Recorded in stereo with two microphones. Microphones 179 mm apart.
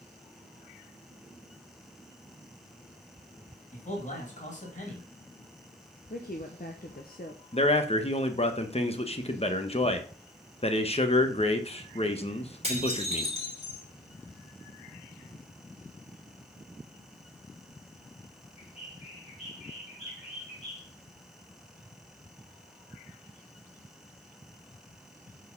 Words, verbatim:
A full glass costs a penny. Ricky went back to the silk. Thereafter, he only brought them things which he could better enjoy. That is, sugar, grapes, raisins, and butcher's meat.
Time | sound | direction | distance
3.7 | a man speaking | 50° left (ahead or behind) | 2.5 m
6.1 | a woman speaking | 50° left (ahead or behind) | 0.9 m
7.5 | a man speaking | 35° left (ahead or behind) | 1.1 m
12.6 | dishes clattering | 35° right (ahead or behind) | 2.5 m
18.6 | a bird | 35° left (ahead or behind) | 2.5 m